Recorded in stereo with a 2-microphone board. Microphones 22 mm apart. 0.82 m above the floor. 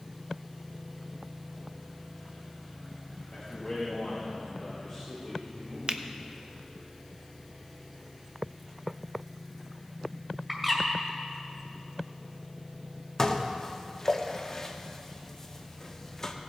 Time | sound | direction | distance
3.3 | a man speaking | 30° left (ahead or behind) | 3.5 m
5.9 | a finger snap | 45° right (ahead or behind) | 0.5 m
10.5 | a bird | 5° right (ahead or behind) | 2 m
13.2 | dishes clattering | 25° left (ahead or behind) | 0.8 m